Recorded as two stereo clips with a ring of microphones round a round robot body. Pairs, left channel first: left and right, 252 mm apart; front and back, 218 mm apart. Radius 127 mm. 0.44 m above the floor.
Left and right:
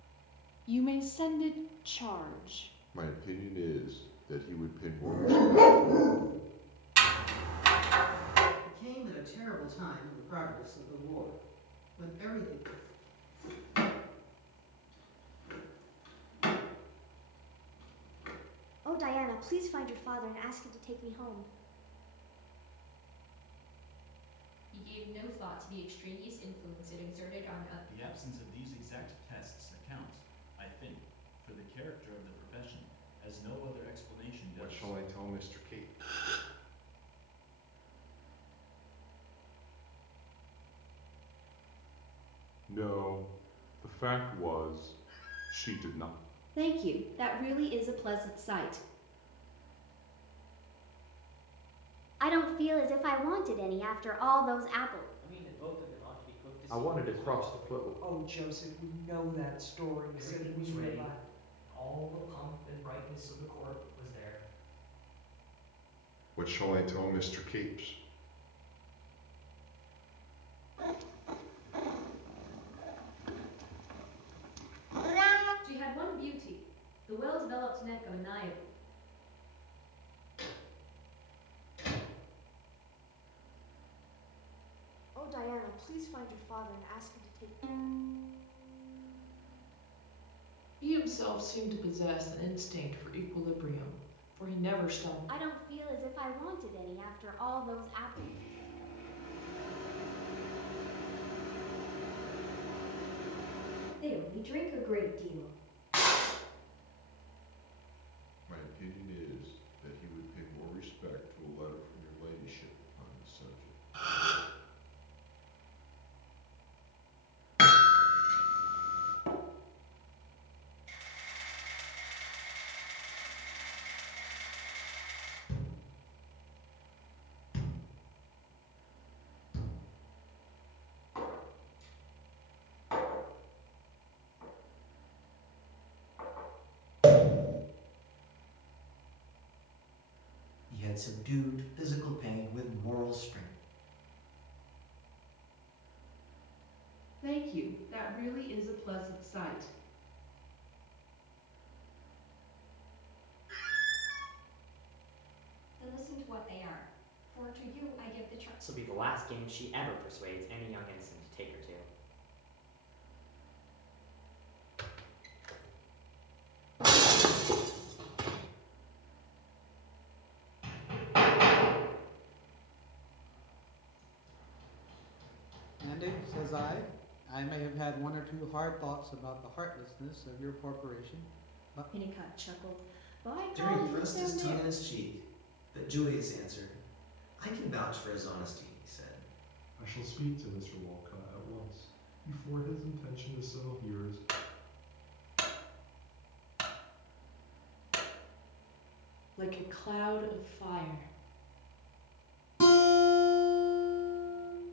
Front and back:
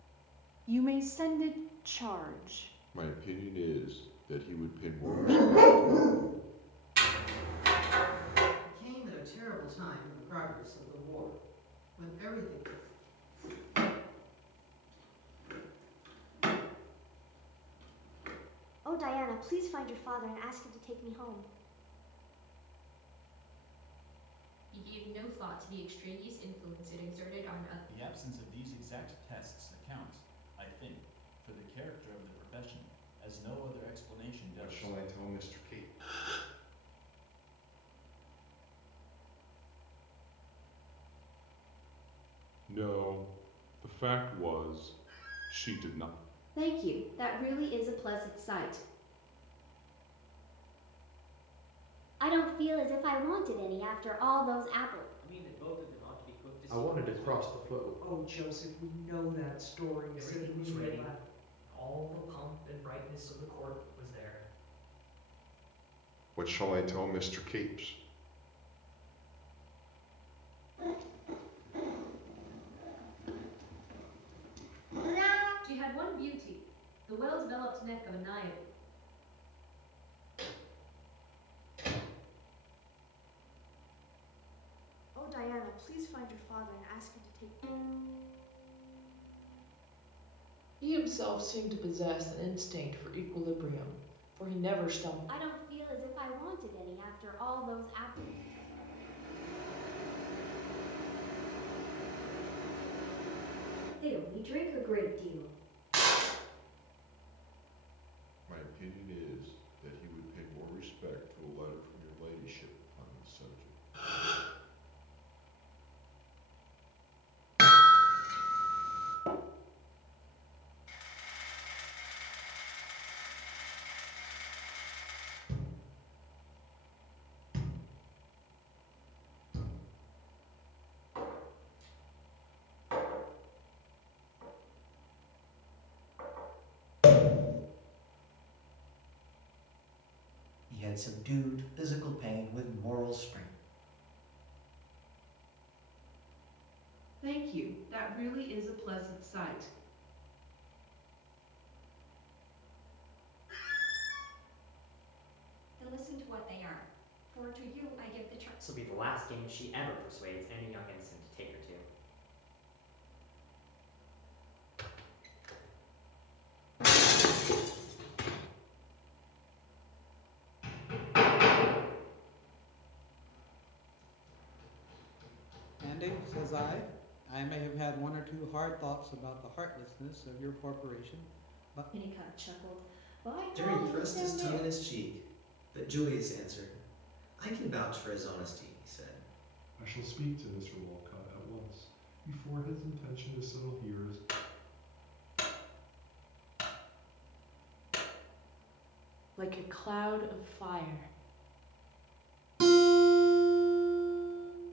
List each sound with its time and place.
0.7 s a woman speaking: 120° left, 0.7 m
2.9 s a man speaking: 30° left, 0.8 m
5.0 s a dog barking: 160° left, 3.5 m
7.0 s scissors: 125° right, 1.0 m
8.6 s a man speaking: 155° left, 4.5 m
12.7 s a drawer: 125° left, 2 m
18.9 s a woman speaking: 95° right, 0.8 m
24.7 s a woman speaking: 145° left, 4 m
27.9 s a man speaking: 115° left, 2.5 m
34.6 s a man speaking: 10° right, 1.7 m
36.0 s a gasp: 90° right, 0.7 m
42.7 s a man speaking: 155° left, 0.9 m
45.1 s a squeak: 100° left, 1.7 m
46.6 s a woman speaking: 55° right, 0.8 m
52.2 s a woman speaking: straight behind, 0.8 m
55.2 s a man speaking: 15° left, 1.8 m
56.7 s a man speaking: 165° left, 1.0 m
58.0 s a woman speaking: 20° right, 2 m
60.1 s a man speaking: 155° left, 3 m
66.4 s a man speaking: 90° left, 1.0 m
70.8 s a cat meowing: 120° right, 0.8 m
75.6 s a woman speaking: 170° left, 4 m
80.4 s a microwave: 130° left, 2 m
85.2 s a woman speaking: 20° left, 1.3 m
87.6 s a violin: 30° right, 1.8 m
90.8 s a woman speaking: 110° left, 1.9 m
95.3 s a woman speaking: 140° right, 1.1 m
98.2 s a microwave: 130° left, 3 m
104.0 s a woman speaking: 165° left, 4 m
105.9 s a gunshot: 175° left, 3 m
108.5 s a man speaking: 130° left, 1.7 m
113.9 s a gasp: 70° right, 1.5 m
117.6 s a chime: 135° left, 1.7 m
119.3 s tapping: 120° left, 2.5 m
120.9 s a camera shutter: 25° right, 2.0 m
125.5 s a thud: 130° left, 4 m
131.2 s a clink: 170° left, 3.5 m
137.0 s a pop: 15° right, 0.6 m
140.7 s a man speaking: 130° left, 3 m
147.2 s a woman speaking: 150° left, 4 m
153.5 s a squeak: 45° right, 1.6 m
155.8 s a woman speaking: 155° left, 4 m
158.6 s a man speaking: 35° right, 1.3 m
164.8 s a squeak: 135° right, 1.2 m
166.8 s breaking glass: 20° right, 0.6 m
170.6 s hammering: 20° right, 2.5 m
175.8 s a man speaking: 35° left, 0.9 m
181.9 s a woman speaking: 140° right, 1.1 m
183.6 s a man speaking: 140° left, 4 m
189.8 s a man speaking: 125° left, 3.5 m
194.3 s a clunk: 60° right, 1.7 m
199.4 s a woman speaking: 105° left, 1.2 m
202.6 s a guitar: 170° left, 3 m